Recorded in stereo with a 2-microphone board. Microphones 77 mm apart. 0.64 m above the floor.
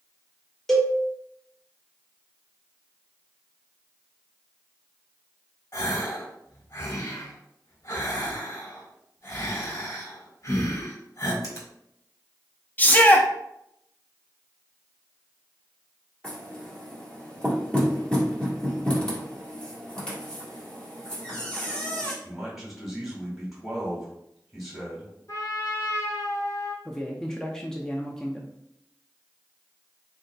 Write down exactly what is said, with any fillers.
Just as easily be twelve, he said. Okay, Introduction to the Animal Kingdom.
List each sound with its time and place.
0.7 s a cowbell: 5° left (ahead or behind), 1.3 m
5.7 s a gasp: 45° left (ahead or behind), 1.7 m
11.4 s a finger snap: 45° left (ahead or behind), 1.8 m
12.8 s a shout: 25° left (ahead or behind), 0.6 m
16.2 s knocking: 15° left (ahead or behind), 1.4 m
22.2 s a man speaking: centre (ahead or behind), 2 m
25.3 s a trumpet: 50° left (ahead or behind), 0.9 m
26.9 s a man speaking: 10° left (ahead or behind), 0.6 m